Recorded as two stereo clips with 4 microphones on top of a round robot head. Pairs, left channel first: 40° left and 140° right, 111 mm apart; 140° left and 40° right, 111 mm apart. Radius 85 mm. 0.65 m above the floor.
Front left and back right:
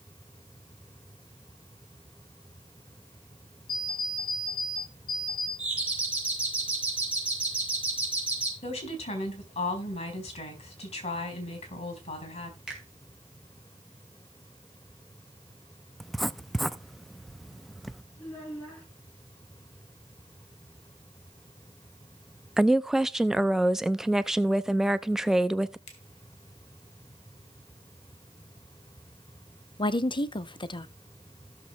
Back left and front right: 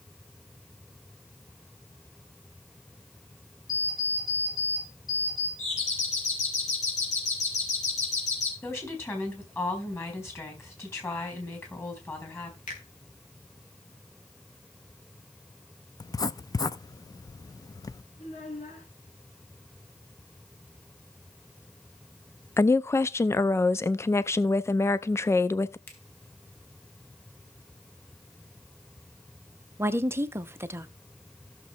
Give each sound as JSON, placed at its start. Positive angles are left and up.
{"t": 3.7, "sound": "an alarm clock", "azimuth_deg": 75, "distance_m": 9.5}
{"t": 5.6, "sound": "a doorbell", "azimuth_deg": 140, "distance_m": 6.0}
{"t": 8.6, "sound": "a woman speaking", "azimuth_deg": 75, "distance_m": 4.0}
{"t": 12.7, "sound": "a finger snap", "azimuth_deg": 135, "distance_m": 4.0}
{"t": 16.0, "sound": "writing", "azimuth_deg": 125, "distance_m": 0.6}
{"t": 18.2, "sound": "a child speaking", "azimuth_deg": 120, "distance_m": 6.0}
{"t": 22.6, "sound": "a woman speaking", "azimuth_deg": 140, "distance_m": 0.5}
{"t": 25.9, "sound": "a finger snap", "azimuth_deg": 70, "distance_m": 3.0}
{"t": 29.8, "sound": "a woman speaking", "azimuth_deg": 20, "distance_m": 0.7}